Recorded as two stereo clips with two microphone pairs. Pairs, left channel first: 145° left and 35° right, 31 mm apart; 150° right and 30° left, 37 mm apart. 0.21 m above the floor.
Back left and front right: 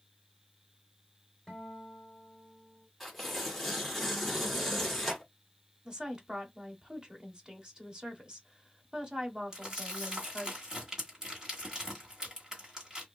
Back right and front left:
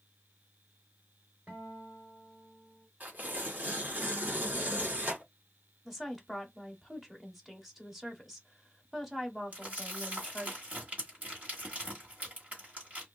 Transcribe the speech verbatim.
The sight brought my poacher instincts to the surface, but I waffled them and tried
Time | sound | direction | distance
1.5 | a guitar | 75° left | 1.7 m
3.0 | tearing paper | 60° left | 1.1 m
5.8 | a woman speaking | 50° right | 1.1 m
9.5 | crumpling | 25° left | 2 m